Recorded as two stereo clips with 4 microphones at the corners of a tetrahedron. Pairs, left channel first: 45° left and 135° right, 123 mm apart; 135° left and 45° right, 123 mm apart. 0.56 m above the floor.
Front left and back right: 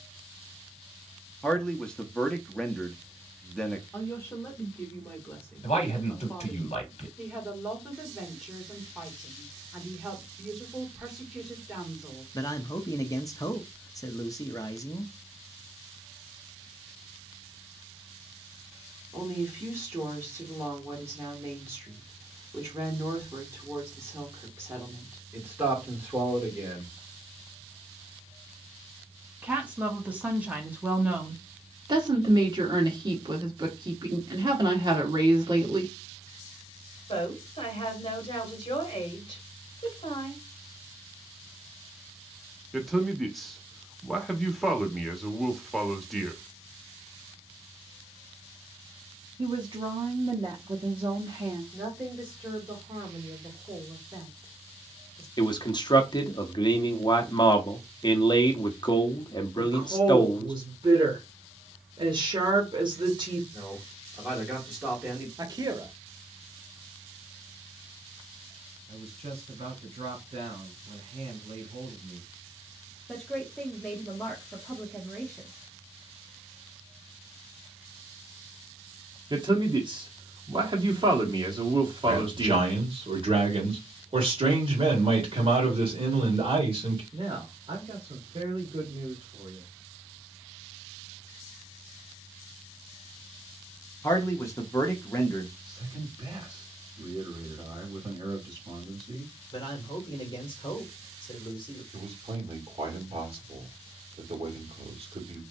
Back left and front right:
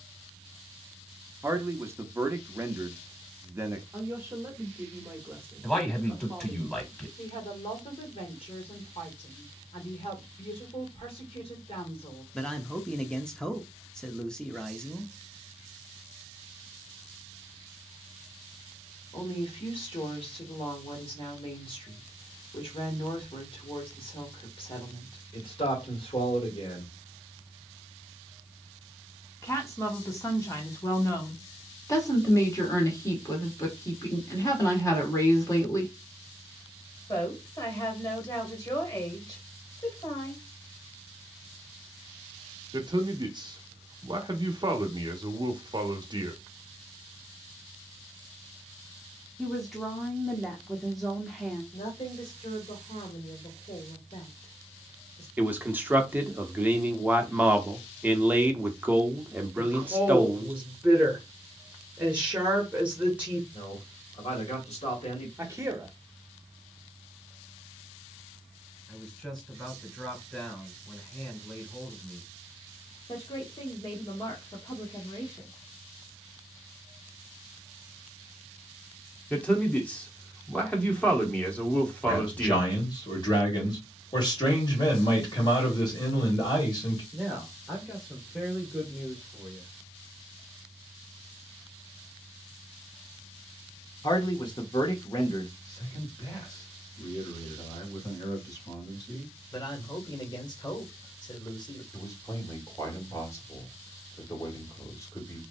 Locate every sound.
1.4 s a man speaking: 30° right, 0.7 m
3.9 s a woman speaking: straight ahead, 1.3 m
5.6 s a man speaking: 55° left, 1.2 m
7.2 s a woman speaking: 140° left, 1.8 m
12.3 s a man speaking: 60° left, 0.6 m
19.1 s a woman speaking: 160° left, 2.0 m
25.3 s a man speaking: 155° left, 1.9 m
29.4 s a woman speaking: 160° left, 1.1 m
31.9 s a woman speaking: 175° right, 1.4 m
37.1 s a woman speaking: 85° left, 1.7 m
42.7 s a man speaking: 45° right, 0.9 m
49.4 s a woman speaking: 135° right, 0.8 m
51.7 s a woman speaking: 155° left, 1.9 m
55.4 s a man speaking: 20° left, 0.7 m
59.6 s a woman speaking: 115° right, 1.0 m
63.5 s a man speaking: 160° left, 1.8 m
65.4 s a man speaking: 100° right, 0.9 m
68.9 s a man speaking: 140° right, 2 m
73.1 s a woman speaking: 130° left, 1.0 m
79.3 s a man speaking: 155° right, 1.2 m
82.0 s a man speaking: 175° right, 1.7 m
87.1 s a man speaking: 140° right, 1.3 m
94.0 s a man speaking: 105° left, 0.9 m
95.7 s a man speaking: 175° right, 2 m
99.5 s a man speaking: 85° left, 1.6 m
101.9 s a man speaking: 165° right, 1.8 m